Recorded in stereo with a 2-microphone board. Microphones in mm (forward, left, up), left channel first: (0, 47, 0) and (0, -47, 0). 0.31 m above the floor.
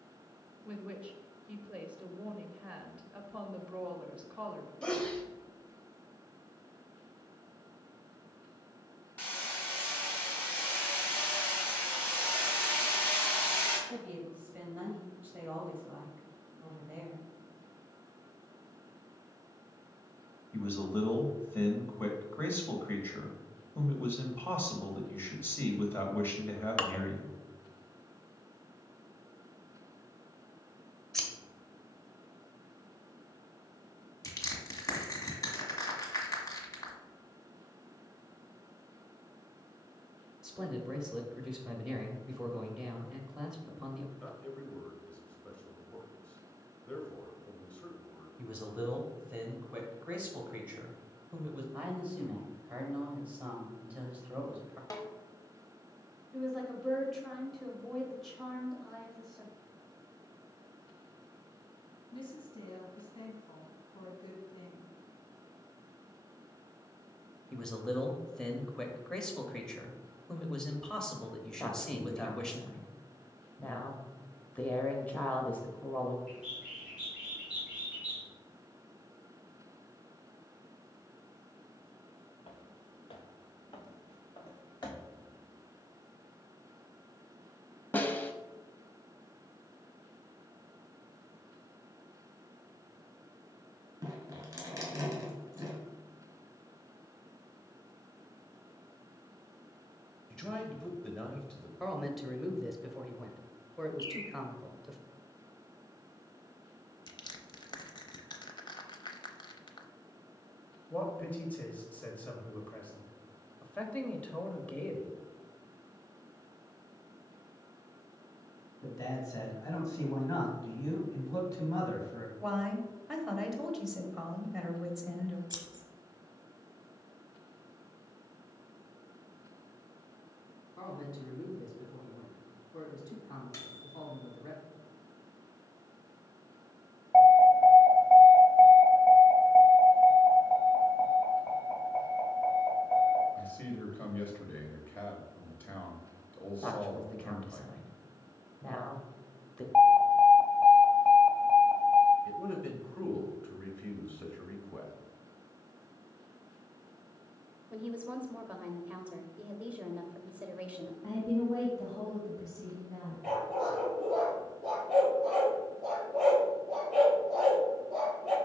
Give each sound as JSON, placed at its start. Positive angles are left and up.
{"t": 0.7, "sound": "a woman speaking", "side_deg": -15, "distance_m": 0.9}
{"t": 4.8, "sound": "a sneeze", "side_deg": 10, "distance_m": 1.1}
{"t": 9.2, "sound": "hammering", "side_deg": 20, "distance_m": 2.0}
{"t": 13.9, "sound": "a woman speaking", "side_deg": -20, "distance_m": 1.8}
{"t": 20.5, "sound": "a man speaking", "side_deg": 25, "distance_m": 1.3}
{"t": 26.8, "sound": "dishes clattering", "side_deg": 15, "distance_m": 0.6}
{"t": 31.1, "sound": "scissors", "side_deg": 5, "distance_m": 1.3}
{"t": 34.2, "sound": "crushing", "side_deg": 35, "distance_m": 1.4}
{"t": 40.4, "sound": "a man speaking", "side_deg": -5, "distance_m": 1.0}
{"t": 44.2, "sound": "a man speaking", "side_deg": 15, "distance_m": 1.3}
{"t": 48.4, "sound": "a man speaking", "side_deg": -15, "distance_m": 1.1}
{"t": 51.7, "sound": "a man speaking", "side_deg": -15, "distance_m": 1.6}
{"t": 54.9, "sound": "a snare drum", "side_deg": 35, "distance_m": 0.9}
{"t": 56.3, "sound": "a woman speaking", "side_deg": 0, "distance_m": 1.1}
{"t": 62.1, "sound": "a woman speaking", "side_deg": 65, "distance_m": 2.0}
{"t": 67.5, "sound": "a man speaking", "side_deg": 5, "distance_m": 0.9}
{"t": 71.6, "sound": "a woman speaking", "side_deg": 20, "distance_m": 0.9}
{"t": 76.3, "sound": "a bird", "side_deg": -10, "distance_m": 1.9}
{"t": 82.5, "sound": "footsteps", "side_deg": 80, "distance_m": 1.7}
{"t": 87.9, "sound": "a snare drum", "side_deg": 20, "distance_m": 0.7}
{"t": 94.0, "sound": "dripping", "side_deg": -35, "distance_m": 2.0}
{"t": 100.3, "sound": "a man speaking", "side_deg": 10, "distance_m": 1.6}
{"t": 101.8, "sound": "a man speaking", "side_deg": 0, "distance_m": 0.9}
{"t": 104.0, "sound": "a bird", "side_deg": 50, "distance_m": 0.8}
{"t": 107.1, "sound": "crushing", "side_deg": 50, "distance_m": 0.7}
{"t": 110.9, "sound": "a man speaking", "side_deg": 15, "distance_m": 1.0}
{"t": 113.6, "sound": "a man speaking", "side_deg": 15, "distance_m": 0.9}
{"t": 118.8, "sound": "a man speaking", "side_deg": 35, "distance_m": 2.0}
{"t": 122.4, "sound": "a woman speaking", "side_deg": -5, "distance_m": 1.3}
{"t": 125.5, "sound": "scissors", "side_deg": -45, "distance_m": 1.1}
{"t": 130.8, "sound": "a man speaking", "side_deg": 40, "distance_m": 2.5}
{"t": 133.5, "sound": "a microwave", "side_deg": 30, "distance_m": 1.1}
{"t": 137.1, "sound": "an alarm", "side_deg": 10, "distance_m": 2.0}
{"t": 143.3, "sound": "a man speaking", "side_deg": 20, "distance_m": 1.2}
{"t": 146.6, "sound": "a woman speaking", "side_deg": 15, "distance_m": 1.0}
{"t": 149.7, "sound": "an alarm", "side_deg": 5, "distance_m": 0.7}
{"t": 152.2, "sound": "a man speaking", "side_deg": 20, "distance_m": 1.3}
{"t": 157.7, "sound": "a woman speaking", "side_deg": -15, "distance_m": 0.8}
{"t": 161.0, "sound": "a woman speaking", "side_deg": 35, "distance_m": 1.8}
{"t": 163.2, "sound": "a dog barking", "side_deg": 0, "distance_m": 3.0}